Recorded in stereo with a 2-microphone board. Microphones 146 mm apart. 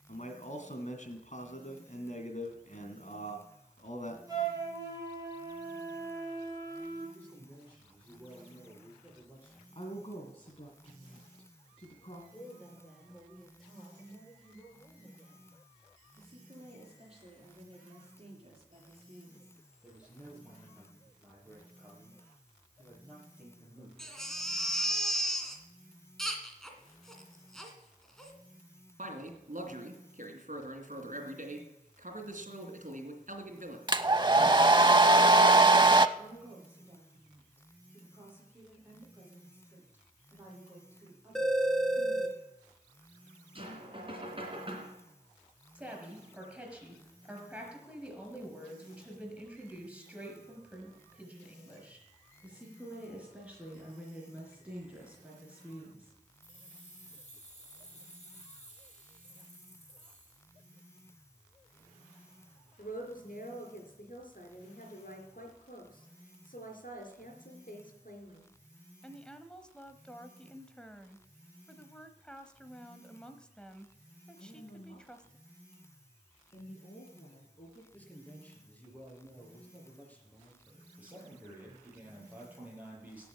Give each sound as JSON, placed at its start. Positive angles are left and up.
{"t": 0.1, "sound": "a man speaking", "side_deg": 60, "distance_m": 2.0}
{"t": 4.3, "sound": "a flute", "side_deg": -25, "distance_m": 6.0}
{"t": 7.1, "sound": "a man speaking", "side_deg": -10, "distance_m": 4.5}
{"t": 9.7, "sound": "a woman speaking", "side_deg": 40, "distance_m": 2.0}
{"t": 12.3, "sound": "a woman speaking", "side_deg": 5, "distance_m": 6.5}
{"t": 16.1, "sound": "a woman speaking", "side_deg": -40, "distance_m": 5.5}
{"t": 19.8, "sound": "a man speaking", "side_deg": -5, "distance_m": 7.0}
{"t": 24.0, "sound": "a baby crying", "side_deg": 0, "distance_m": 2.5}
{"t": 29.0, "sound": "a man speaking", "side_deg": -65, "distance_m": 2.5}
{"t": 33.9, "sound": "a hair dryer", "side_deg": -30, "distance_m": 0.5}
{"t": 36.2, "sound": "a woman speaking", "side_deg": -15, "distance_m": 8.5}
{"t": 41.4, "sound": "a phone ringing", "side_deg": 5, "distance_m": 1.9}
{"t": 43.5, "sound": "knocking", "side_deg": -40, "distance_m": 2.5}
{"t": 45.8, "sound": "a woman speaking", "side_deg": -5, "distance_m": 5.0}
{"t": 52.4, "sound": "a woman speaking", "side_deg": -10, "distance_m": 4.0}
{"t": 56.4, "sound": "keys jangling", "side_deg": 55, "distance_m": 6.5}
{"t": 62.8, "sound": "a woman speaking", "side_deg": 70, "distance_m": 4.0}
{"t": 69.0, "sound": "a woman speaking", "side_deg": 5, "distance_m": 1.1}
{"t": 74.4, "sound": "a woman speaking", "side_deg": 45, "distance_m": 2.5}
{"t": 77.9, "sound": "a man speaking", "side_deg": 10, "distance_m": 4.0}
{"t": 81.0, "sound": "a man speaking", "side_deg": -10, "distance_m": 7.5}